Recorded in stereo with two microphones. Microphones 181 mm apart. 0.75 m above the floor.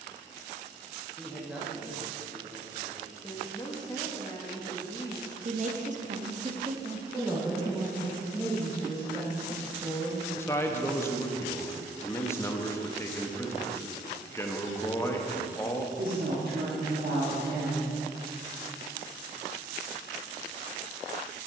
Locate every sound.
1.2 s a man speaking: 5° left (ahead or behind), 0.8 m; by 3.1 s 35° right (ahead or behind), 2 m
3.2 s a woman speaking: 20° left (ahead or behind), 0.7 m
5.5 s a woman speaking: 40° right (ahead or behind), 0.6 m
7.1 s a woman speaking: 20° right (ahead or behind), 2.5 m
10.4 s a man speaking: 15° left (ahead or behind), 0.6 m
16.0 s a woman speaking: 55° right (ahead or behind), 1.2 m